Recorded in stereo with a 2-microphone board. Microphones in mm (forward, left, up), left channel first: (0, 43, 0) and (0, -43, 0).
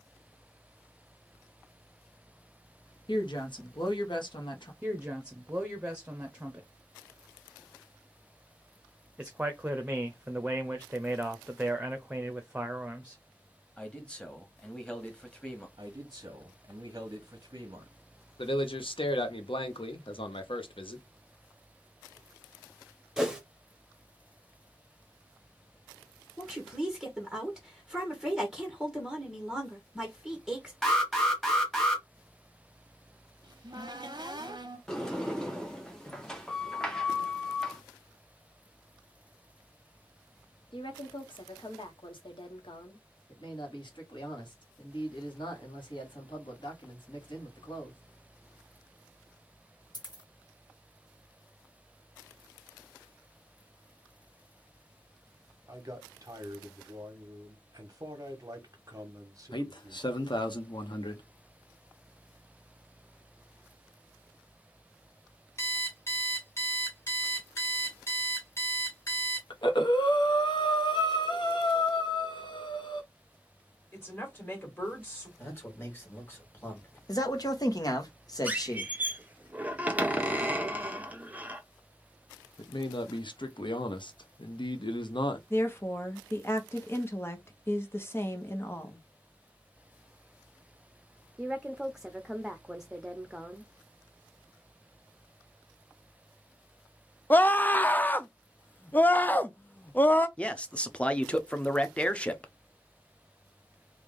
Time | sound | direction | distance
3.1 | a woman speaking | 65° left (ahead or behind) | 1.1 m
4.8 | a woman speaking | 15° right (ahead or behind) | 0.7 m
9.2 | a man speaking | 15° right (ahead or behind) | 0.5 m
13.8 | a man speaking | 10° left (ahead or behind) | 1.2 m
15.8 | a man speaking | 45° right (ahead or behind) | 1.1 m
18.4 | a man speaking | 80° left | 0.9 m
23.2 | a whoosh | 10° right (ahead or behind) | 0.8 m
26.4 | a woman speaking | 5° right (ahead or behind) | 1.3 m
30.8 | an alarm | 5° left (ahead or behind) | 1.2 m
33.4 | a cupboard door | 55° right (ahead or behind) | 0.7 m
34.9 | a sliding door | 5° left (ahead or behind) | 0.8 m
40.7 | a woman speaking | 70° left (ahead or behind) | 1.2 m
43.3 | a man speaking | 65° left (ahead or behind) | 1.9 m
49.9 | a dropped coin | 50° left (ahead or behind) | 2.5 m
55.7 | a man speaking | 45° right (ahead or behind) | 1.2 m
59.5 | a man speaking | 60° left (ahead or behind) | 1.0 m
65.6 | an alarm clock | 30° left (ahead or behind) | 1.3 m
69.5 | breathing | 60° left (ahead or behind) | 1.1 m
73.9 | a woman speaking | 20° left (ahead or behind) | 1.7 m
75.4 | a man speaking | 25° left (ahead or behind) | 1.8 m
77.1 | a man speaking | 45° left (ahead or behind) | 1.0 m
78.5 | a squeak | 20° right (ahead or behind) | 0.6 m
82.6 | a man speaking | 65° left (ahead or behind) | 0.6 m
85.5 | a woman speaking | 25° left (ahead or behind) | 1.0 m
91.4 | a woman speaking | 5° right (ahead or behind) | 0.5 m
97.3 | a scream | 20° left (ahead or behind) | 0.6 m
100.4 | a man speaking | 10° left (ahead or behind) | 0.6 m